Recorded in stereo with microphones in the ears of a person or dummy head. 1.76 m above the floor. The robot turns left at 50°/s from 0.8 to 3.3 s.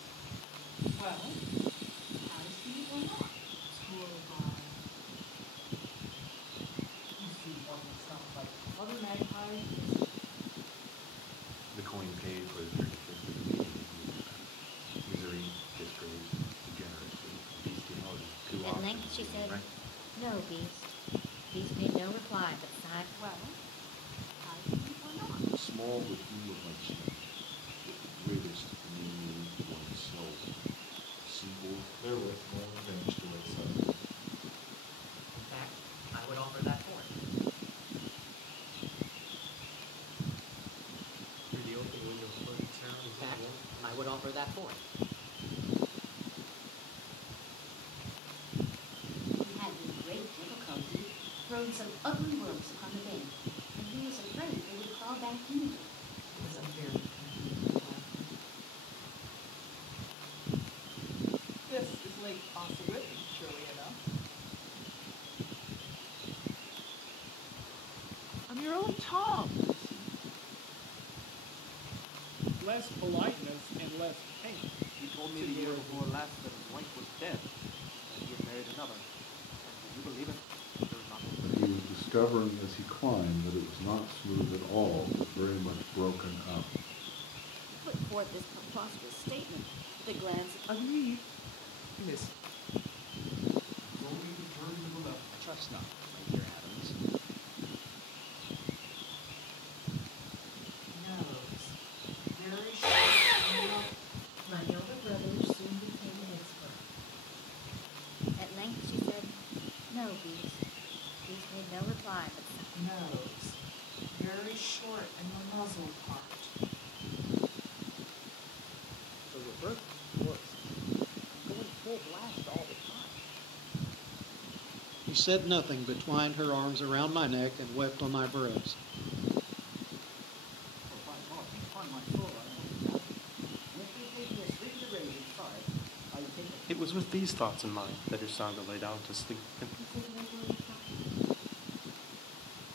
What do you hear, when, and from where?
0.9 s a woman speaking: 40° left, 3 m; by 3.4 s 80° right, 3 m
3.7 s a woman speaking: 20° left (ahead or behind), 6 m
7.2 s a woman speaking: 15° left (ahead or behind), 7.5 m
8.7 s a woman speaking: 25° left (ahead or behind), 1.8 m
11.7 s a man speaking: 5° right (ahead or behind), 1.6 m
18.6 s a woman speaking: 35° left (ahead or behind), 1.6 m
23.1 s a woman speaking: 10° right (ahead or behind), 1.2 m
25.6 s a man speaking: 30° right (ahead or behind), 1.2 m
32.0 s a man speaking: 45° left (ahead or behind), 4 m
35.3 s a man speaking: 80° left, 2 m
41.5 s a man speaking: 65° right (ahead or behind), 1.4 m
43.0 s a man speaking: 25° right (ahead or behind), 1.2 m
49.4 s a woman speaking: 10° right (ahead or behind), 3.5 m
56.3 s a woman speaking: 5° left (ahead or behind), 3.5 m
61.7 s a woman speaking: 15° left (ahead or behind), 4 m
68.5 s a woman speaking: 5° left (ahead or behind), 0.5 m
72.6 s a man speaking: 45° right (ahead or behind), 0.5 m
75.0 s a man speaking: 5° left (ahead or behind), 1.0 m
81.4 s a man speaking: 55° left (ahead or behind), 1.1 m
87.7 s a woman speaking: 35° right (ahead or behind), 0.6 m
90.7 s a woman speaking: 65° left (ahead or behind), 0.8 m
93.8 s a man speaking: 20° left (ahead or behind), 5 m
95.3 s a man speaking: 25° right (ahead or behind), 1.2 m
100.9 s a woman speaking: 80° left, 5 m
102.8 s sawing: 15° left (ahead or behind), 2.5 m
104.5 s a woman speaking: 50° left (ahead or behind), 6 m
108.4 s a woman speaking: 20° left (ahead or behind), 1.0 m
112.7 s a woman speaking: 80° left, 4.5 m
119.3 s a man speaking: 25° left (ahead or behind), 0.7 m
125.1 s a man speaking: 30° right (ahead or behind), 0.6 m
130.9 s a man speaking: 20° right (ahead or behind), 1.3 m
136.7 s a man speaking: 5° left (ahead or behind), 0.9 m
139.8 s a woman speaking: 20° right (ahead or behind), 3 m